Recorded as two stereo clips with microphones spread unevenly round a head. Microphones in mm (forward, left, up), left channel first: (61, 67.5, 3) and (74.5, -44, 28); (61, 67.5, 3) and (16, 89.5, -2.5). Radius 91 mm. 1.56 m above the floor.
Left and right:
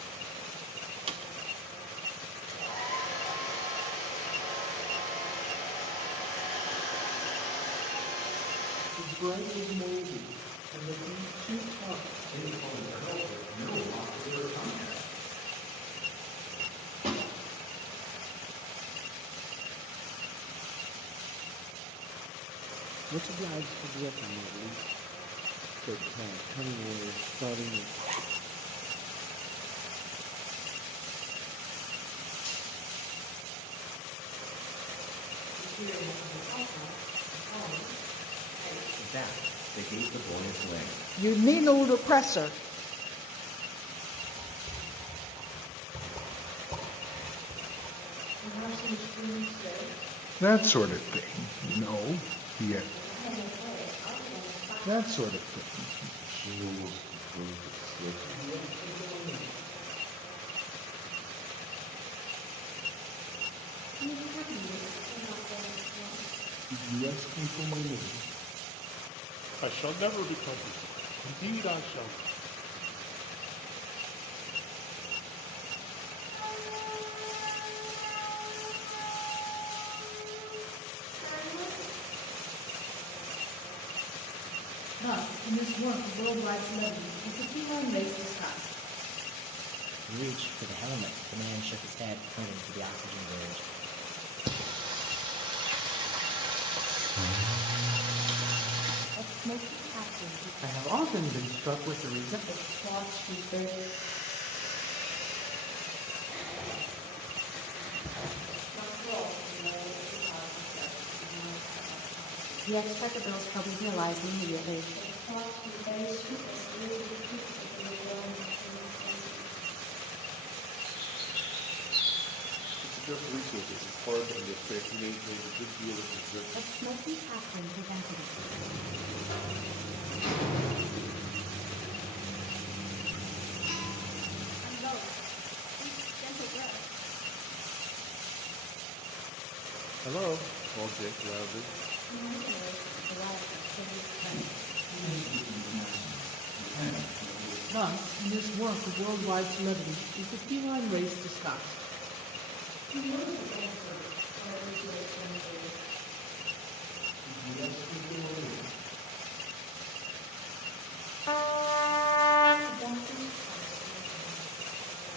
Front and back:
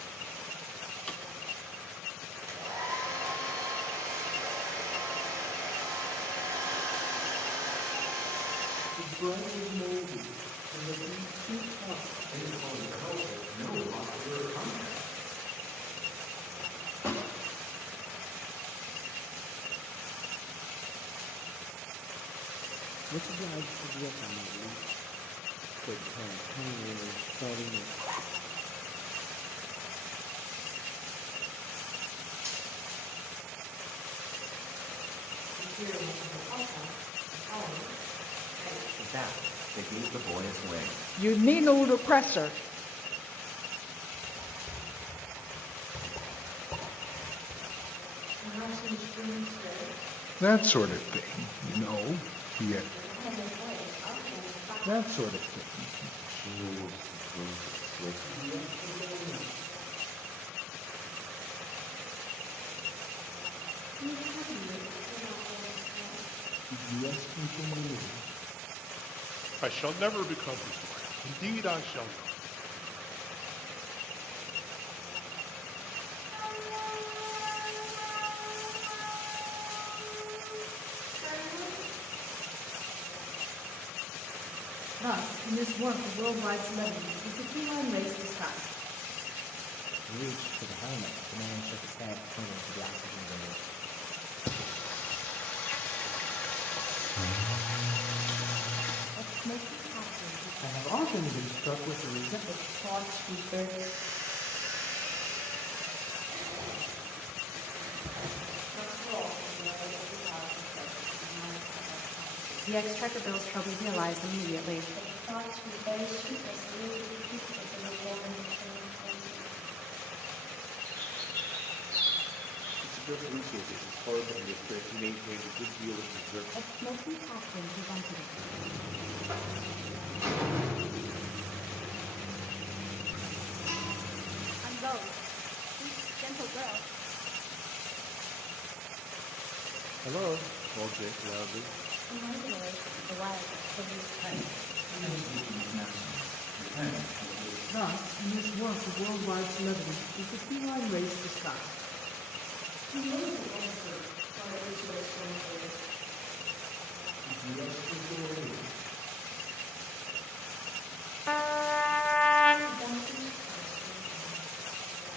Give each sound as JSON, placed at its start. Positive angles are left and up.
{"t": 1.1, "sound": "a pop", "azimuth_deg": -100, "distance_m": 0.7}
{"t": 2.5, "sound": "a hair dryer", "azimuth_deg": 150, "distance_m": 4.0}
{"t": 9.0, "sound": "a woman speaking", "azimuth_deg": -150, "distance_m": 3.5}
{"t": 12.2, "sound": "a man speaking", "azimuth_deg": 130, "distance_m": 6.0}
{"t": 16.6, "sound": "a microwave", "azimuth_deg": -135, "distance_m": 3.5}
{"t": 23.1, "sound": "a man speaking", "azimuth_deg": -35, "distance_m": 0.7}
{"t": 28.0, "sound": "a zipper", "azimuth_deg": -140, "distance_m": 0.6}
{"t": 32.4, "sound": "a dropped coin", "azimuth_deg": 120, "distance_m": 6.0}
{"t": 35.6, "sound": "a woman speaking", "azimuth_deg": 135, "distance_m": 6.5}
{"t": 39.0, "sound": "a man speaking", "azimuth_deg": 130, "distance_m": 2.0}
{"t": 41.2, "sound": "a woman speaking", "azimuth_deg": 30, "distance_m": 0.8}
{"t": 44.1, "sound": "writing", "azimuth_deg": -145, "distance_m": 5.5}
{"t": 48.4, "sound": "a woman speaking", "azimuth_deg": 135, "distance_m": 5.0}
{"t": 50.4, "sound": "a man speaking", "azimuth_deg": 20, "distance_m": 0.8}
{"t": 52.9, "sound": "a woman speaking", "azimuth_deg": 145, "distance_m": 6.0}
{"t": 54.9, "sound": "a man speaking", "azimuth_deg": -140, "distance_m": 0.7}
{"t": 56.2, "sound": "a man speaking", "azimuth_deg": -115, "distance_m": 1.3}
{"t": 58.2, "sound": "a man speaking", "azimuth_deg": -170, "distance_m": 5.0}
{"t": 64.0, "sound": "a woman speaking", "azimuth_deg": 175, "distance_m": 3.5}
{"t": 66.7, "sound": "a man speaking", "azimuth_deg": -15, "distance_m": 1.6}
{"t": 69.6, "sound": "a man speaking", "azimuth_deg": 60, "distance_m": 1.1}
{"t": 76.3, "sound": "a flute", "azimuth_deg": 110, "distance_m": 6.0}
{"t": 81.2, "sound": "a child speaking", "azimuth_deg": 160, "distance_m": 4.0}
{"t": 85.0, "sound": "a woman speaking", "azimuth_deg": 120, "distance_m": 3.0}
{"t": 90.1, "sound": "a man speaking", "azimuth_deg": -65, "distance_m": 0.7}
{"t": 94.5, "sound": "singing", "azimuth_deg": -85, "distance_m": 1.2}
{"t": 99.2, "sound": "a woman speaking", "azimuth_deg": -35, "distance_m": 1.6}
{"t": 100.6, "sound": "a man speaking", "azimuth_deg": -20, "distance_m": 1.2}
{"t": 102.5, "sound": "a woman speaking", "azimuth_deg": 130, "distance_m": 3.0}
{"t": 103.8, "sound": "a squeak", "azimuth_deg": 160, "distance_m": 3.5}
{"t": 106.3, "sound": "whispering", "azimuth_deg": -165, "distance_m": 1.0}
{"t": 108.7, "sound": "a woman speaking", "azimuth_deg": 150, "distance_m": 5.0}
{"t": 112.7, "sound": "a woman speaking", "azimuth_deg": 50, "distance_m": 1.8}
{"t": 115.0, "sound": "a woman speaking", "azimuth_deg": 90, "distance_m": 6.5}
{"t": 120.8, "sound": "a bird", "azimuth_deg": 145, "distance_m": 7.0}
{"t": 122.8, "sound": "a man speaking", "azimuth_deg": -170, "distance_m": 1.5}
{"t": 124.9, "sound": "a man speaking", "azimuth_deg": 60, "distance_m": 1.3}
{"t": 126.5, "sound": "a woman speaking", "azimuth_deg": -90, "distance_m": 1.4}
{"t": 128.4, "sound": "a buzzer", "azimuth_deg": 125, "distance_m": 4.0}
{"t": 134.6, "sound": "a woman speaking", "azimuth_deg": 120, "distance_m": 1.2}
{"t": 140.0, "sound": "a man speaking", "azimuth_deg": 180, "distance_m": 0.6}
{"t": 142.1, "sound": "a woman speaking", "azimuth_deg": 100, "distance_m": 2.0}
{"t": 144.2, "sound": "a man speaking", "azimuth_deg": 95, "distance_m": 9.0}
{"t": 147.7, "sound": "a woman speaking", "azimuth_deg": -40, "distance_m": 1.2}
{"t": 152.9, "sound": "a woman speaking", "azimuth_deg": 120, "distance_m": 9.0}
{"t": 157.2, "sound": "a man speaking", "azimuth_deg": 120, "distance_m": 5.0}
{"t": 161.3, "sound": "a trumpet", "azimuth_deg": 45, "distance_m": 1.6}
{"t": 162.7, "sound": "a woman speaking", "azimuth_deg": 130, "distance_m": 6.0}